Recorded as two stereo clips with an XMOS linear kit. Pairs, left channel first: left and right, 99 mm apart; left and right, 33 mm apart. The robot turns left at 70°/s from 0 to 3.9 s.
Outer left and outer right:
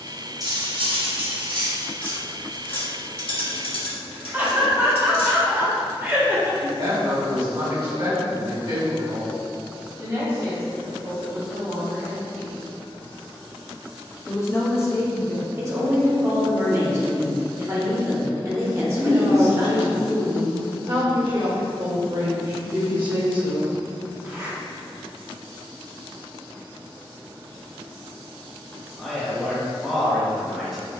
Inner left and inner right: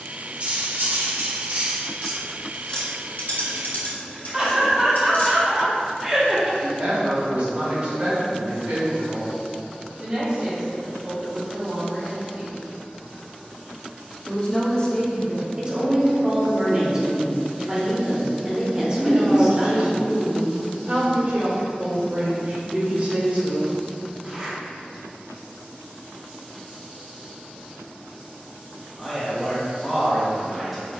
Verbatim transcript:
The echo is unexpectedly favorable. The next instant, Tulsa was no longer empty. There was no mistaking it. It's only to follow the mermaids, Queen. If I leave them, then they can't swim in the sky. I'll put you up to full range, if you say so. I have learned far in the night.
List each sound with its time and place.
0.4 s cutlery clinking: 40° right, 0.7 m; by 1.9 s 145° right, 0.7 m
2.0 s tapping: 30° right (ahead or behind), 1.4 m; by 5.3 s 75° left (ahead or behind), 1.4 m
4.3 s laughter: 20° right (ahead or behind), 0.8 m
6.6 s a woman speaking: 50° right (ahead or behind), 1.7 m
10.0 s a woman speaking: 35° right (ahead or behind), 1.2 m
14.3 s a woman speaking: 30° left (ahead or behind), 0.6 m
15.6 s a woman speaking: 30° right (ahead or behind), 0.9 m
18.9 s a woman speaking: 50° right (ahead or behind), 1.4 m
24.2 s a zipper: 30° right (ahead or behind), 1.1 m
29.0 s a man speaking: centre (ahead or behind), 0.9 m